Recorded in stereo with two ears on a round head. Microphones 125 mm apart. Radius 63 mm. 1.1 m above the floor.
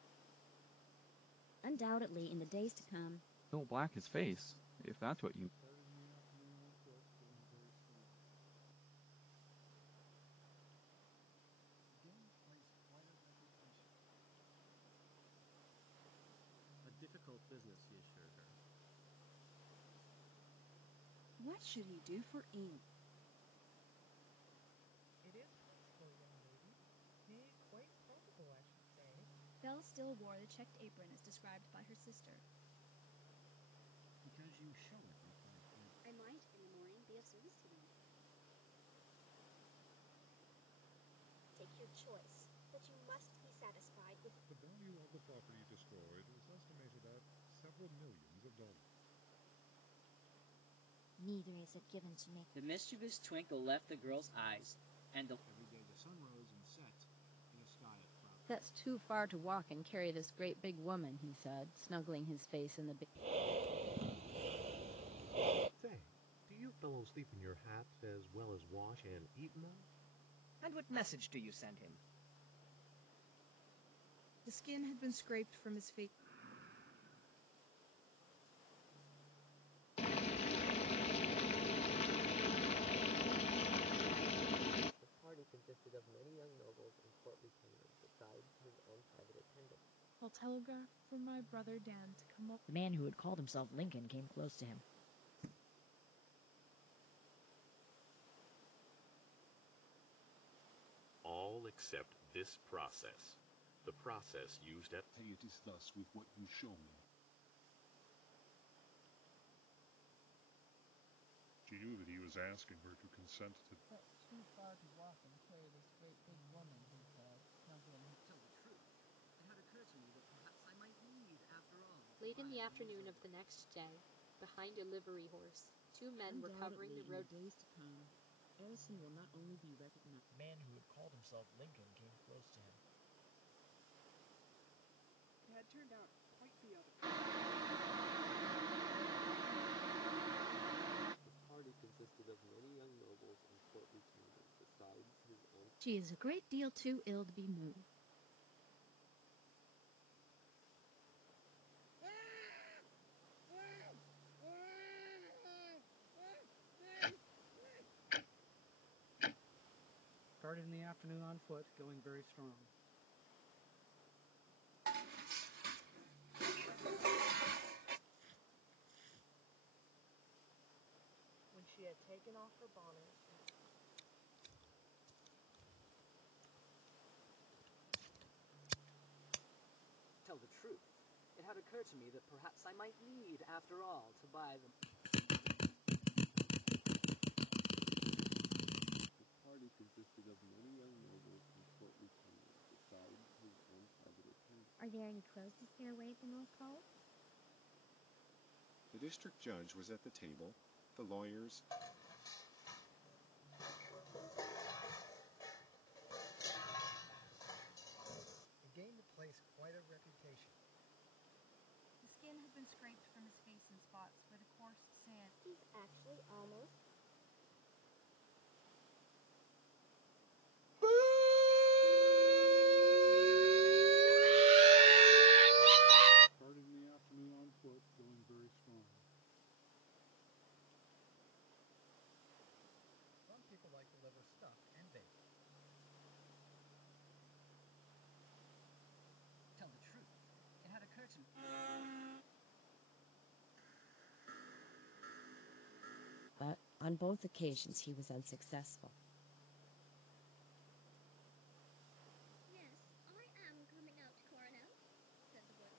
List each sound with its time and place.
1.6 s a woman speaking: 60° left (ahead or behind)
3.5 s a man speaking: centre (ahead or behind)
5.6 s a man speaking: 30° right (ahead or behind)
11.9 s a man speaking: 40° right (ahead or behind)
16.8 s a man speaking: 20° right (ahead or behind)
21.4 s a woman speaking: 80° right
25.2 s a woman speaking: 65° right (ahead or behind)
29.6 s a woman speaking: 65° right (ahead or behind)
34.2 s a man speaking: 75° right (ahead or behind)
36.0 s a woman speaking: 75° right (ahead or behind)
41.6 s a woman speaking: 45° right (ahead or behind)
44.5 s a man speaking: 60° right (ahead or behind)
51.2 s a woman speaking: 30° left (ahead or behind)
52.5 s a man speaking: 65° right (ahead or behind)
55.5 s a man speaking: 40° right (ahead or behind)
58.5 s a woman speaking: 10° right (ahead or behind)
63.1 s breathing: 50° right (ahead or behind)
65.8 s a man speaking: 80° right
70.6 s a man speaking: 65° right (ahead or behind)
74.5 s a woman speaking: 65° right (ahead or behind)
76.2 s a whoosh: 85° right
80.0 s boiling: 45° left (ahead or behind)
85.0 s a man speaking: 5° right (ahead or behind)
90.2 s a woman speaking: 80° right
92.7 s a man speaking: 55° left (ahead or behind)
95.4 s a thud: 55° right (ahead or behind)
101.2 s a man speaking: 5° right (ahead or behind)
105.1 s a man speaking: 35° left (ahead or behind)
111.7 s a man speaking: 75° right (ahead or behind)
113.9 s a woman speaking: 30° right (ahead or behind)
118.3 s a man speaking: 85° right
122.2 s a woman speaking: 30° right (ahead or behind)
126.3 s a woman speaking: 35° right (ahead or behind)
130.3 s a man speaking: 60° right (ahead or behind)
135.4 s a woman speaking: 75° right (ahead or behind)
137.0 s boiling: 30° right (ahead or behind)
141.2 s a man speaking: 35° left (ahead or behind)
145.8 s a woman speaking: 75° right (ahead or behind)
152.0 s a scream: 70° right (ahead or behind)
157.0 s ticking: 70° left (ahead or behind)
160.4 s a man speaking: 15° right (ahead or behind)
164.9 s dishes clattering: 75° right (ahead or behind)
168.1 s tearing paper: 60° right (ahead or behind)
171.5 s a woman speaking: 15° right (ahead or behind)
173.5 s chewing: 50° right (ahead or behind)
180.2 s a man speaking: 20° left (ahead or behind)
184.8 s a zipper: 45° left (ahead or behind)
189.2 s a man speaking: 70° left (ahead or behind)
194.8 s a woman speaking: 10° left (ahead or behind)
198.9 s a man speaking: centre (ahead or behind)
201.7 s dishes clattering: 25° left (ahead or behind)
208.6 s a man speaking: 85° right
212.0 s a woman speaking: 10° right (ahead or behind)
215.4 s a woman speaking: 20° right (ahead or behind)
220.8 s a scream: 45° right (ahead or behind)
226.4 s a man speaking: 45° left (ahead or behind)
233.3 s a man speaking: 80° right
239.6 s a man speaking: 75° right (ahead or behind)
241.3 s a blender: 60° right (ahead or behind)
243.6 s a chime: 75° right (ahead or behind)
246.4 s a woman speaking: 45° left (ahead or behind)
252.5 s a woman speaking: 60° right (ahead or behind)